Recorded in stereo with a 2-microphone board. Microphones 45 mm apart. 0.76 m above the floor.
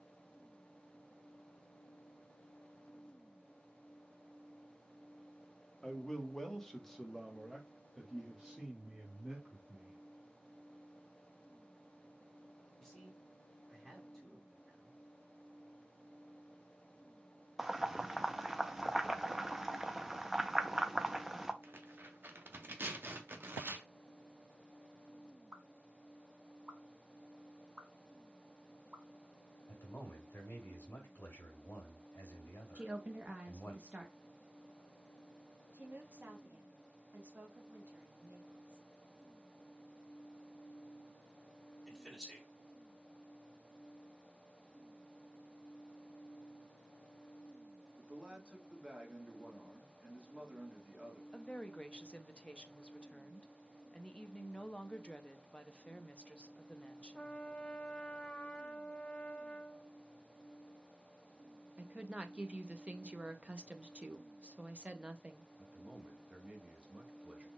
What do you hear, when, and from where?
5.8 s a man speaking: 10° left (ahead or behind), 1.2 m; by 10.0 s 10° right (ahead or behind), 2 m
12.8 s a man speaking: 10° left (ahead or behind), 1.6 m
17.6 s boiling: 10° right (ahead or behind), 0.5 m
21.6 s tearing paper: 50° right (ahead or behind), 0.6 m
25.5 s a pop: 15° right (ahead or behind), 2.5 m
29.7 s a man speaking: 60° left (ahead or behind), 2.5 m
32.8 s a woman speaking: 35° right (ahead or behind), 0.8 m
35.7 s a woman speaking: 45° right (ahead or behind), 0.9 m
41.9 s a man speaking: 15° left (ahead or behind), 2.5 m
48.0 s a man speaking: 20° right (ahead or behind), 1.4 m
51.3 s a woman speaking: 25° left (ahead or behind), 0.5 m
57.1 s a trumpet: 25° left (ahead or behind), 0.6 m
61.8 s a woman speaking: 30° right (ahead or behind), 0.5 m
65.6 s a man speaking: 30° right (ahead or behind), 0.9 m